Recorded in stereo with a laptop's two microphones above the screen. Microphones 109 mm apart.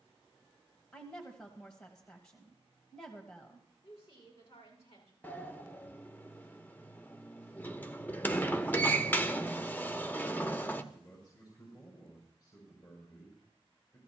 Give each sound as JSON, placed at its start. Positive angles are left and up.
{"t": 0.9, "sound": "a woman speaking", "side_deg": 25, "distance_m": 1.3}
{"t": 3.8, "sound": "a woman speaking", "side_deg": 75, "distance_m": 8.5}
{"t": 5.2, "sound": "a sliding door", "side_deg": 20, "distance_m": 0.9}
{"t": 10.9, "sound": "a man speaking", "side_deg": 40, "distance_m": 6.5}